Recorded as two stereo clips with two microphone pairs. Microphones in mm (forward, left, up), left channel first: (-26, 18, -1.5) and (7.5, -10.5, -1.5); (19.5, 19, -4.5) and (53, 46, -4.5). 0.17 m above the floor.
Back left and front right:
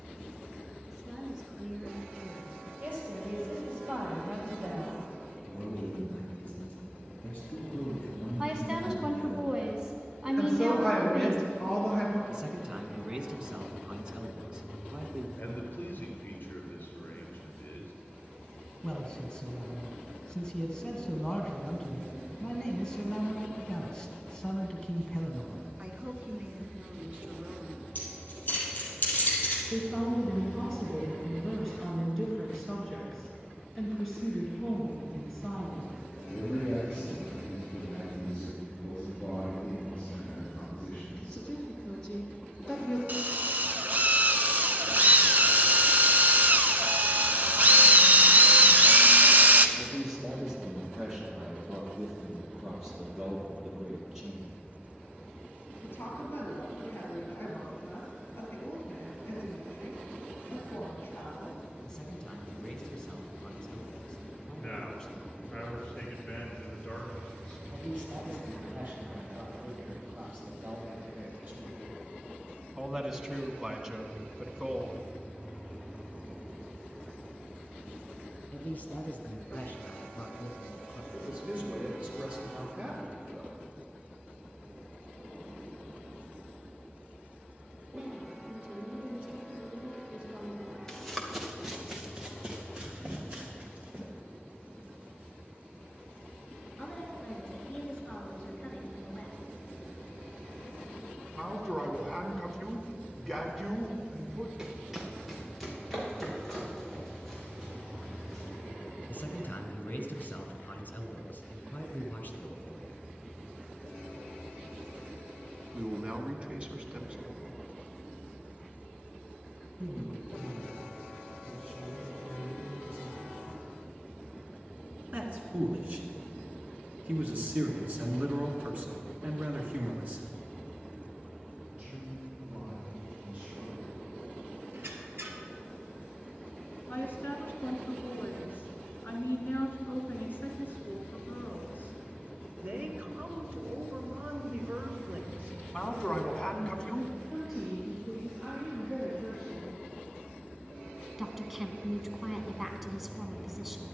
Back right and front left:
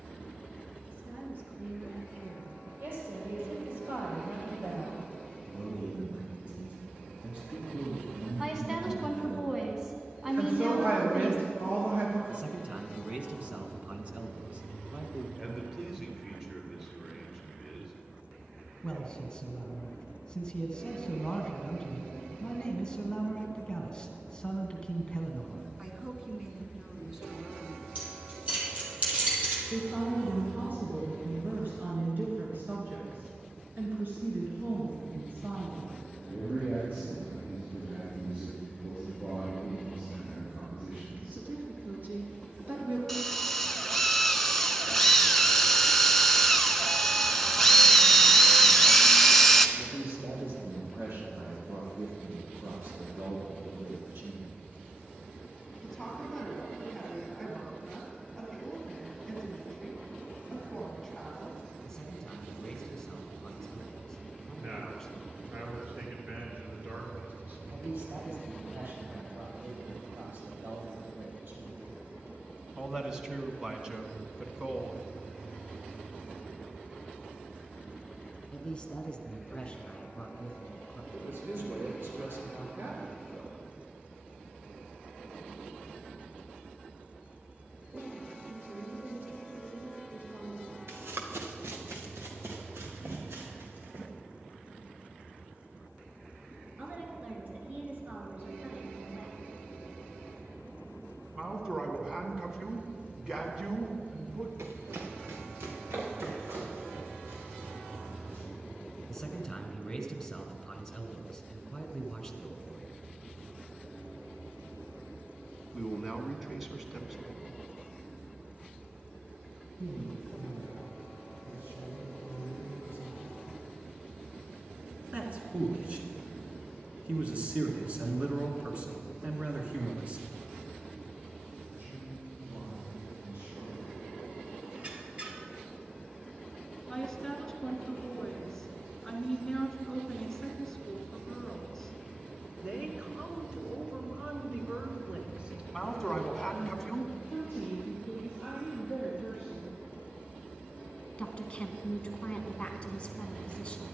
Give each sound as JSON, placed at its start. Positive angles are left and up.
{"t": 0.9, "sound": "a woman speaking", "azimuth_deg": 35, "distance_m": 3.0}
{"t": 2.8, "sound": "a woman speaking", "azimuth_deg": 10, "distance_m": 3.5}
{"t": 5.5, "sound": "a man speaking", "azimuth_deg": 85, "distance_m": 2.5}
{"t": 8.4, "sound": "a woman speaking", "azimuth_deg": 5, "distance_m": 1.1}
{"t": 10.4, "sound": "a woman speaking", "azimuth_deg": 55, "distance_m": 3.0}
{"t": 12.3, "sound": "a man speaking", "azimuth_deg": 20, "distance_m": 1.4}
{"t": 15.4, "sound": "a man speaking", "azimuth_deg": 110, "distance_m": 2.5}
{"t": 18.8, "sound": "a man speaking", "azimuth_deg": 180, "distance_m": 1.4}
{"t": 25.8, "sound": "a woman speaking", "azimuth_deg": -20, "distance_m": 1.4}
{"t": 27.9, "sound": "keys jangling", "azimuth_deg": 90, "distance_m": 3.5}
{"t": 29.7, "sound": "a woman speaking", "azimuth_deg": 55, "distance_m": 2.5}
{"t": 36.3, "sound": "a man speaking", "azimuth_deg": 75, "distance_m": 4.0}
{"t": 41.2, "sound": "a woman speaking", "azimuth_deg": 70, "distance_m": 2.5}
{"t": 43.1, "sound": "a drill", "azimuth_deg": -55, "distance_m": 0.6}
{"t": 49.8, "sound": "a man speaking", "azimuth_deg": 40, "distance_m": 4.0}
{"t": 55.8, "sound": "a woman speaking", "azimuth_deg": 120, "distance_m": 3.0}
{"t": 61.9, "sound": "a man speaking", "azimuth_deg": 170, "distance_m": 1.6}
{"t": 64.6, "sound": "a man speaking", "azimuth_deg": 70, "distance_m": 2.5}
{"t": 67.7, "sound": "a man speaking", "azimuth_deg": 10, "distance_m": 4.5}
{"t": 72.8, "sound": "a man speaking", "azimuth_deg": 15, "distance_m": 1.0}
{"t": 78.5, "sound": "a man speaking", "azimuth_deg": 155, "distance_m": 1.5}
{"t": 81.1, "sound": "a man speaking", "azimuth_deg": 25, "distance_m": 3.5}
{"t": 87.9, "sound": "a woman speaking", "azimuth_deg": 20, "distance_m": 2.5}
{"t": 90.9, "sound": "running footsteps", "azimuth_deg": 60, "distance_m": 1.7}
{"t": 93.0, "sound": "a cupboard door", "azimuth_deg": 25, "distance_m": 3.5}
{"t": 96.8, "sound": "a woman speaking", "azimuth_deg": 80, "distance_m": 2.5}
{"t": 101.3, "sound": "a woman speaking", "azimuth_deg": 50, "distance_m": 1.6}
{"t": 104.6, "sound": "running footsteps", "azimuth_deg": 40, "distance_m": 1.8}
{"t": 109.1, "sound": "a man speaking", "azimuth_deg": 135, "distance_m": 1.6}
{"t": 115.7, "sound": "a man speaking", "azimuth_deg": -40, "distance_m": 1.1}
{"t": 119.8, "sound": "a man speaking", "azimuth_deg": 10, "distance_m": 4.5}
{"t": 125.1, "sound": "a man speaking", "azimuth_deg": -5, "distance_m": 1.7}
{"t": 131.6, "sound": "a man speaking", "azimuth_deg": 20, "distance_m": 4.5}
{"t": 134.7, "sound": "a squeak", "azimuth_deg": -15, "distance_m": 1.5}
{"t": 136.9, "sound": "a woman speaking", "azimuth_deg": 135, "distance_m": 2.0}
{"t": 142.6, "sound": "a woman speaking", "azimuth_deg": -10, "distance_m": 1.8}
{"t": 145.7, "sound": "a woman speaking", "azimuth_deg": 140, "distance_m": 1.0}
{"t": 147.3, "sound": "a woman speaking", "azimuth_deg": 45, "distance_m": 3.0}
{"t": 151.2, "sound": "a woman speaking", "azimuth_deg": -120, "distance_m": 1.2}